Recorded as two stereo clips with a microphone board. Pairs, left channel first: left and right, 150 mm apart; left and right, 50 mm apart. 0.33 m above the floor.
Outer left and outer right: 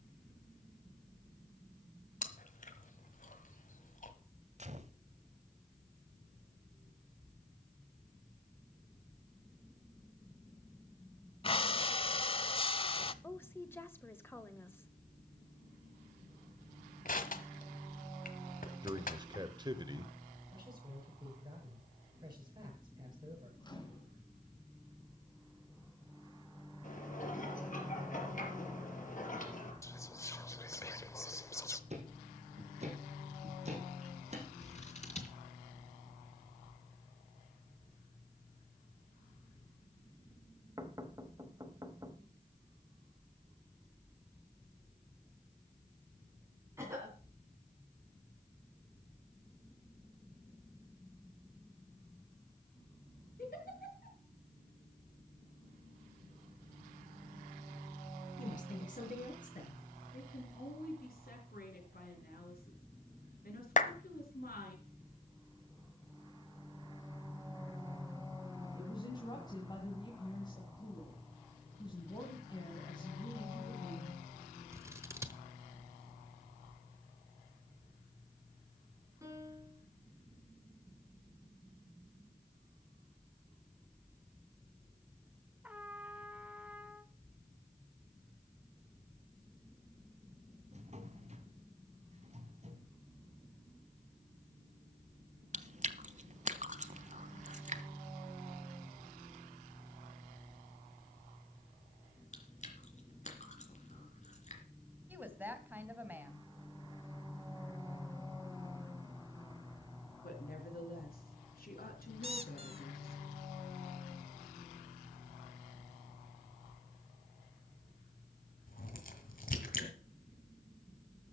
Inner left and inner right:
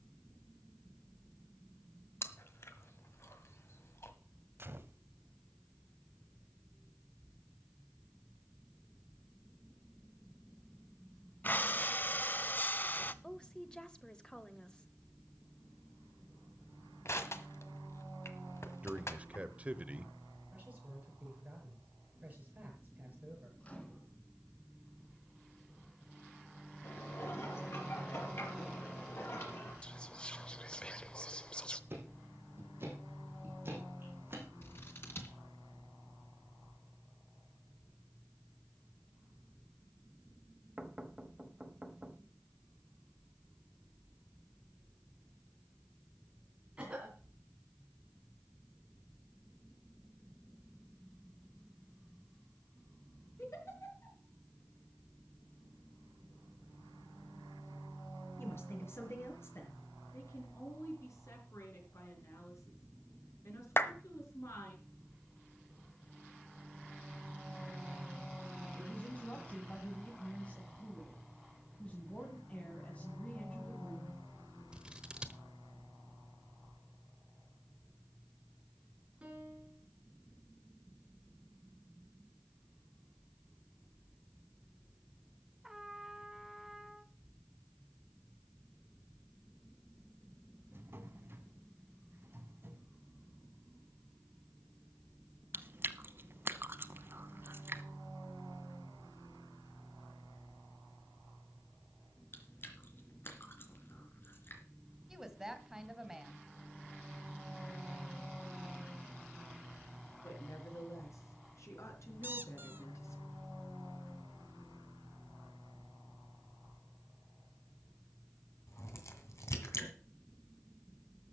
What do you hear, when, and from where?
2.2 s chewing: 60° left (ahead or behind), 1.5 m
4.6 s a gunshot: 50° right (ahead or behind), 0.9 m
11.4 s breathing: 35° left (ahead or behind), 0.5 m
13.2 s a woman speaking: 15° left (ahead or behind), 1.0 m
17.1 s crushing: 60° left (ahead or behind), 1.3 m
18.8 s a man speaking: 30° right (ahead or behind), 0.9 m
20.5 s a man speaking: 30° right (ahead or behind), 7 m
23.6 s a microwave: 30° left (ahead or behind), 2.5 m
26.8 s dishes clattering: 60° left (ahead or behind), 4.5 m
29.8 s whispering: 20° left (ahead or behind), 0.8 m
31.9 s ticking: 45° right (ahead or behind), 3.5 m
34.6 s scissors: 50° left (ahead or behind), 2.5 m
40.8 s knocking: 25° right (ahead or behind), 1.5 m
46.8 s a cough: 20° right (ahead or behind), 3 m
53.4 s a giggle: 75° left (ahead or behind), 6 m
58.4 s a woman speaking: 55° left (ahead or behind), 4.5 m
60.1 s a woman speaking: 75° left (ahead or behind), 5 m
63.8 s a clap: 55° left (ahead or behind), 1.1 m
68.8 s a woman speaking: 30° left (ahead or behind), 2.5 m
74.7 s scissors: 20° right (ahead or behind), 1.2 m
79.2 s a piano: 20° right (ahead or behind), 3.5 m
85.6 s a trumpet: 10° right (ahead or behind), 0.7 m
90.7 s a drawer: 45° right (ahead or behind), 1.6 m
95.5 s chewing: 50° right (ahead or behind), 1.0 m
102.3 s chewing: 50° left (ahead or behind), 2.5 m
105.1 s a woman speaking: 10° right (ahead or behind), 1.9 m
110.2 s a woman speaking: 75° left (ahead or behind), 3.5 m
112.2 s a squeak: 40° right (ahead or behind), 0.8 m
118.7 s a crack: 65° left (ahead or behind), 2 m